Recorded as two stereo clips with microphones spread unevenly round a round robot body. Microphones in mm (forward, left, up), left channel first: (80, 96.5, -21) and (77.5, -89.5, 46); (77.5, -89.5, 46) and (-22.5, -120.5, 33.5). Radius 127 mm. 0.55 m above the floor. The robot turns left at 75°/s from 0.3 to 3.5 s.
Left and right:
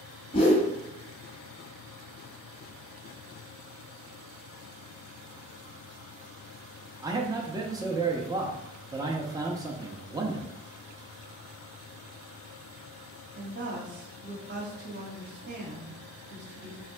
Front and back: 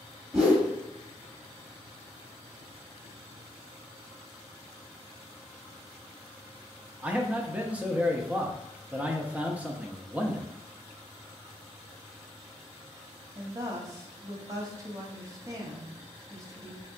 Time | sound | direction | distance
0.3 | a whoosh | 120° left | 1.1 m
7.0 | a man speaking | 170° left | 0.6 m
13.3 | a woman speaking | 140° right | 1.3 m